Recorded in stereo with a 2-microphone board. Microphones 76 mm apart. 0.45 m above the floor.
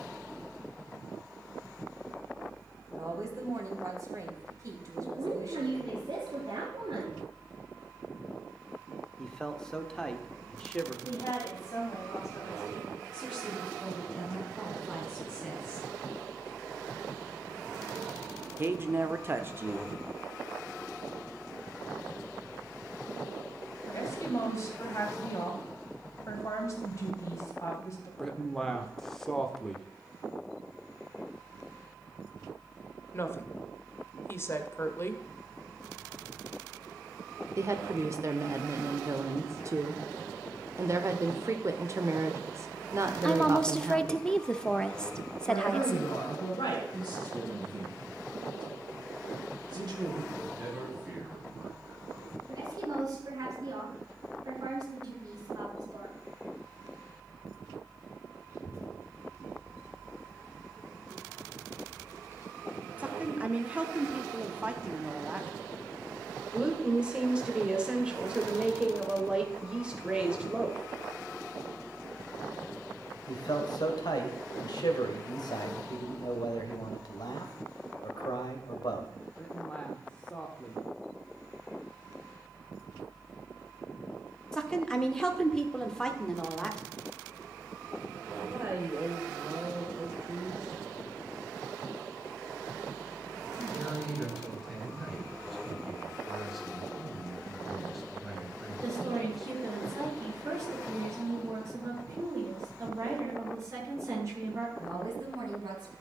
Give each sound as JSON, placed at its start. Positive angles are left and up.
{"t": 2.9, "sound": "a woman speaking", "side_deg": -45, "distance_m": 3.0}
{"t": 5.0, "sound": "a woman speaking", "side_deg": -75, "distance_m": 5.0}
{"t": 9.2, "sound": "a man speaking", "side_deg": 10, "distance_m": 1.2}
{"t": 11.1, "sound": "a woman speaking", "side_deg": 45, "distance_m": 2.5}
{"t": 13.1, "sound": "a woman speaking", "side_deg": -5, "distance_m": 4.0}
{"t": 18.6, "sound": "a man speaking", "side_deg": -30, "distance_m": 0.8}
{"t": 23.9, "sound": "a woman speaking", "side_deg": 40, "distance_m": 3.0}
{"t": 28.2, "sound": "a man speaking", "side_deg": 5, "distance_m": 1.2}
{"t": 33.1, "sound": "a woman speaking", "side_deg": 30, "distance_m": 1.2}
{"t": 37.6, "sound": "a woman speaking", "side_deg": -40, "distance_m": 1.1}
{"t": 43.2, "sound": "a woman speaking", "side_deg": 10, "distance_m": 0.7}
{"t": 45.5, "sound": "a woman speaking", "side_deg": 70, "distance_m": 4.5}
{"t": 46.9, "sound": "a man speaking", "side_deg": -70, "distance_m": 5.0}
{"t": 50.5, "sound": "a man speaking", "side_deg": -25, "distance_m": 6.0}
{"t": 52.5, "sound": "a woman speaking", "side_deg": -55, "distance_m": 5.5}
{"t": 58.5, "sound": "a child speaking", "side_deg": -35, "distance_m": 1.5}
{"t": 63.0, "sound": "a woman speaking", "side_deg": -20, "distance_m": 1.1}
{"t": 66.5, "sound": "a woman speaking", "side_deg": -15, "distance_m": 2.0}
{"t": 73.3, "sound": "a man speaking", "side_deg": 60, "distance_m": 1.9}
{"t": 79.4, "sound": "a man speaking", "side_deg": 15, "distance_m": 1.3}
{"t": 84.5, "sound": "a woman speaking", "side_deg": 10, "distance_m": 1.4}
{"t": 88.3, "sound": "a woman speaking", "side_deg": -30, "distance_m": 1.5}
{"t": 93.6, "sound": "a man speaking", "side_deg": -5, "distance_m": 5.5}
{"t": 98.8, "sound": "a woman speaking", "side_deg": -45, "distance_m": 7.0}
{"t": 104.8, "sound": "a woman speaking", "side_deg": -75, "distance_m": 6.5}